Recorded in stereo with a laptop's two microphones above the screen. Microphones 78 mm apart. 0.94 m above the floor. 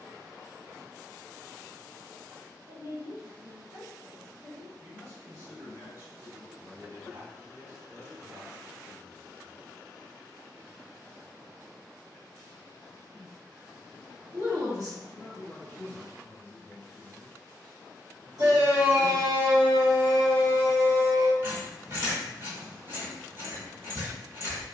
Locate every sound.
2.7 s a woman speaking: 35° right (ahead or behind), 0.7 m
4.8 s a man speaking: 40° right (ahead or behind), 1.1 m
6.6 s a man speaking: 60° right (ahead or behind), 1.6 m
13.1 s a woman speaking: 50° right (ahead or behind), 1.3 m
15.0 s a man speaking: 30° left (ahead or behind), 0.9 m
18.4 s a shout: 60° right (ahead or behind), 1.4 m
21.4 s a squeak: 35° right (ahead or behind), 1.2 m